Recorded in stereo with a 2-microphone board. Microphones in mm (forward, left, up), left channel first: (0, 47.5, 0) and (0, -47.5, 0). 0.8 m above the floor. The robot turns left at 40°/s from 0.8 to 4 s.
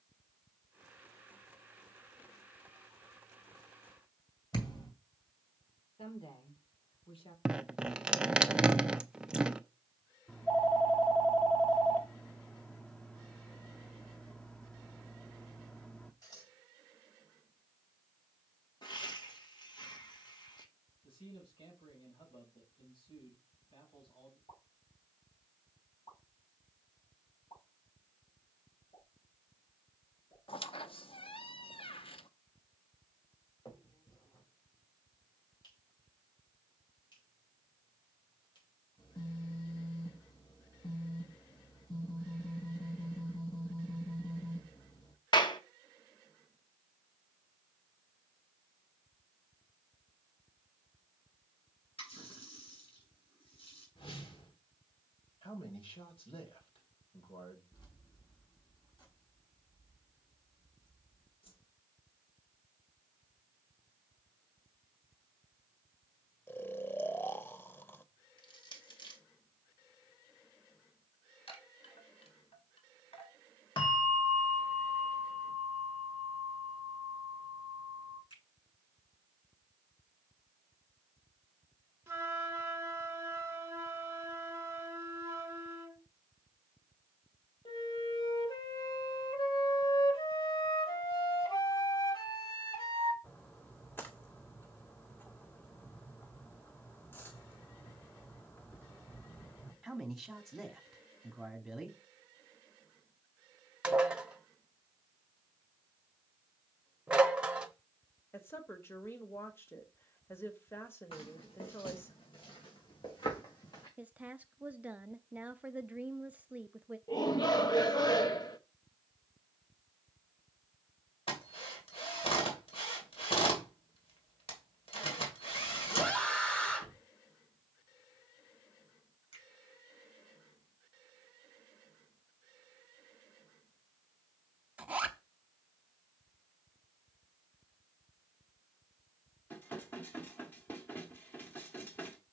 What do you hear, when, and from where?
4.5 s a thud: 50° left (ahead or behind), 2 m
6.0 s a woman speaking: 70° left (ahead or behind), 2.5 m
7.5 s dripping: 10° right (ahead or behind), 0.5 m
10.3 s a phone ringing: 10° left (ahead or behind), 1.1 m
16.2 s scissors: 40° left (ahead or behind), 5 m
18.8 s laughter: 50° left (ahead or behind), 1.4 m
21.0 s a man speaking: 75° left (ahead or behind), 5 m
24.5 s a pop: 70° left (ahead or behind), 7.5 m
30.5 s a squeak: 70° left (ahead or behind), 0.5 m
33.6 s a finger snap: 55° left (ahead or behind), 4.5 m
39.0 s a phone buzzing: 55° left (ahead or behind), 4.5 m
45.3 s a clap: 50° left (ahead or behind), 1.0 m
52.0 s a running tap: 75° left (ahead or behind), 4 m
54.0 s a whoosh: 65° left (ahead or behind), 1.8 m
55.4 s a man speaking: 75° left (ahead or behind), 3.5 m
57.7 s keys jangling: 55° left (ahead or behind), 5 m
61.4 s a whoosh: 70° left (ahead or behind), 2.5 m
66.5 s snoring: 25° left (ahead or behind), 0.6 m
68.4 s crushing: 55° left (ahead or behind), 1.8 m
71.5 s a chime: 80° left, 2.0 m
73.8 s a bell: 60° left (ahead or behind), 2.0 m
78.3 s a finger snap: 70° left (ahead or behind), 7.5 m
82.1 s a flute: 30° right (ahead or behind), 1.1 m
87.7 s a flute: 55° left (ahead or behind), 2.5 m
93.2 s a splash: 20° left (ahead or behind), 2 m
99.8 s a man speaking: centre (ahead or behind), 2.0 m
103.8 s dishes clattering: 10° right (ahead or behind), 1.0 m
108.3 s a woman speaking: 25° left (ahead or behind), 1.4 m
111.1 s footsteps: 75° left (ahead or behind), 4 m; by 113.9 s 50° left (ahead or behind), 4 m
114.0 s a woman speaking: 15° right (ahead or behind), 0.5 m
117.1 s a shout: 45° left (ahead or behind), 0.8 m
121.3 s a drill: 80° left, 3 m
125.9 s a scream: 10° left (ahead or behind), 2.5 m
129.3 s a finger snap: 85° left, 6.5 m
134.8 s a zipper: 15° right (ahead or behind), 1.0 m
139.5 s dishes clattering: 20° left (ahead or behind), 1.3 m